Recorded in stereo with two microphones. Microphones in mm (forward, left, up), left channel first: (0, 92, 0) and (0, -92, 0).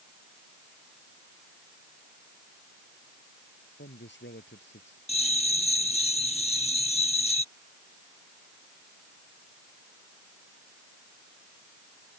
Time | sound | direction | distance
3.8 | a man speaking | 80° left | ?
5.1 | a bell | 35° left (ahead or behind) | ?